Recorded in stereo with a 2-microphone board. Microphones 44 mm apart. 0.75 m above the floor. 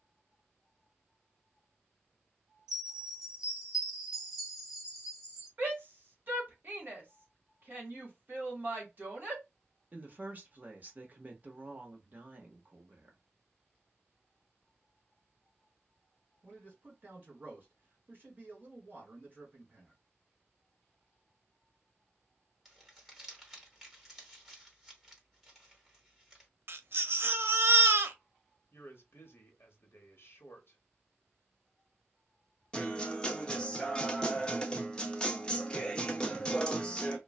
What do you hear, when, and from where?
2.7 s a chime: 10° right (ahead or behind), 1.4 m
5.6 s a shout: 45° right (ahead or behind), 1.2 m
9.9 s a woman speaking: 40° right (ahead or behind), 0.9 m
16.4 s a man speaking: 45° right (ahead or behind), 1.5 m
22.6 s crumpling: 5° right (ahead or behind), 1.2 m
26.7 s a baby crying: 65° right (ahead or behind), 0.5 m
28.7 s a man speaking: 65° left (ahead or behind), 0.9 m
32.7 s a guitar: 25° left (ahead or behind), 0.5 m